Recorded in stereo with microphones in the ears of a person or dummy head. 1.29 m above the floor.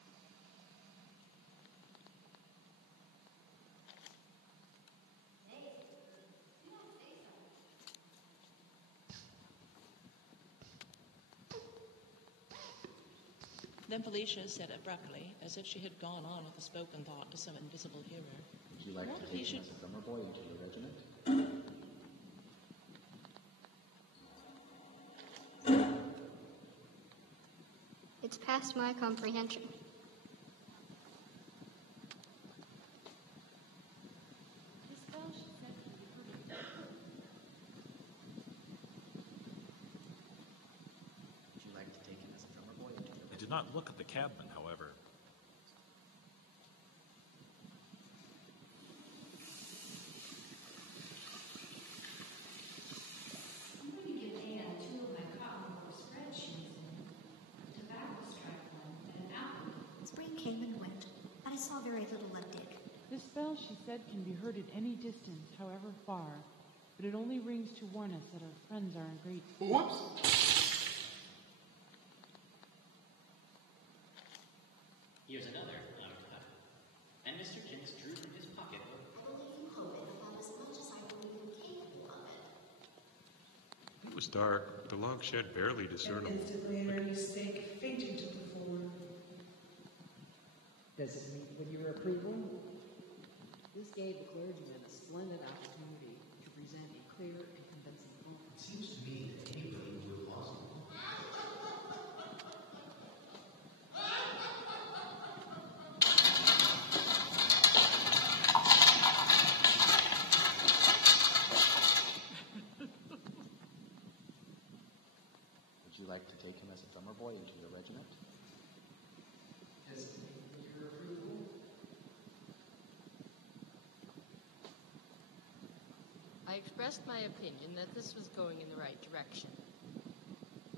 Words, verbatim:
Then Felicia said abruptly, as if she had gone on with a spoken thought to some invisible hearer. Would you like what to take him as a drummer boy into your regiment? It's past my comprehension. Not look at the cabman, however. I'm going to give Anne two of my cotton wool spreadsheets and a tobacco stripe one and an apple. Spring came and went, but I saw very little of Dick. This bell, she said, can be heard at any distance, however far, but it only rings to warn us that our friends are in great fear. Whoops! Here's another out of cut. And Mister Jinks drew from his pocket. I believe you hope it about as much as I believe him capable of it. It was dark, the log shed barely discernible. And instantly I heard a mistake fainting to the floor. Does it meet with your approval? This gave the clergyman a splendid opportunity to present a clear and convincing point. It seems to me that anybody would do possible. Like to take him as a drummer boy into your regiment? Does it meet your approval? I expressed my opinion that this was going in the right direction.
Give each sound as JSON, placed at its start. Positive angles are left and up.
{"t": 5.4, "sound": "a woman speaking", "side_deg": -70, "distance_m": 6.5}
{"t": 9.1, "sound": "a pop", "side_deg": -45, "distance_m": 1.9}
{"t": 13.9, "sound": "a woman speaking", "side_deg": 35, "distance_m": 0.7}
{"t": 18.7, "sound": "a man speaking", "side_deg": 20, "distance_m": 1.8}
{"t": 21.3, "sound": "hammering", "side_deg": 30, "distance_m": 0.9}
{"t": 28.2, "sound": "a woman speaking", "side_deg": -85, "distance_m": 0.9}
{"t": 34.9, "sound": "a woman speaking", "side_deg": -30, "distance_m": 2.0}
{"t": 36.5, "sound": "a cough", "side_deg": -10, "distance_m": 1.9}
{"t": 41.5, "sound": "a man speaking", "side_deg": -75, "distance_m": 2.0}
{"t": 43.3, "sound": "a man speaking", "side_deg": 75, "distance_m": 0.5}
{"t": 48.7, "sound": "a running tap", "side_deg": 10, "distance_m": 4.5}
{"t": 53.8, "sound": "a woman speaking", "side_deg": 45, "distance_m": 9.0}
{"t": 60.1, "sound": "a woman speaking", "side_deg": 70, "distance_m": 1.9}
{"t": 63.1, "sound": "a woman speaking", "side_deg": 5, "distance_m": 0.5}
{"t": 69.6, "sound": "breaking glass", "side_deg": -15, "distance_m": 1.0}
{"t": 75.3, "sound": "a man speaking", "side_deg": 45, "distance_m": 3.5}
{"t": 79.1, "sound": "a woman speaking", "side_deg": 75, "distance_m": 6.0}
{"t": 84.0, "sound": "a man speaking", "side_deg": 85, "distance_m": 0.7}
{"t": 86.0, "sound": "a woman speaking", "side_deg": 55, "distance_m": 5.5}
{"t": 91.0, "sound": "a man speaking", "side_deg": 40, "distance_m": 1.6}
{"t": 93.7, "sound": "a woman speaking", "side_deg": 55, "distance_m": 1.4}
{"t": 98.5, "sound": "a man speaking", "side_deg": 55, "distance_m": 8.5}
{"t": 100.9, "sound": "laughter", "side_deg": 85, "distance_m": 9.0}
{"t": 106.0, "sound": "dripping", "side_deg": 15, "distance_m": 1.2}
{"t": 112.3, "sound": "a giggle", "side_deg": 0, "distance_m": 1.0}
{"t": 115.8, "sound": "a man speaking", "side_deg": 20, "distance_m": 1.1}
{"t": 119.8, "sound": "a man speaking", "side_deg": 70, "distance_m": 7.5}
{"t": 126.5, "sound": "a woman speaking", "side_deg": 75, "distance_m": 0.6}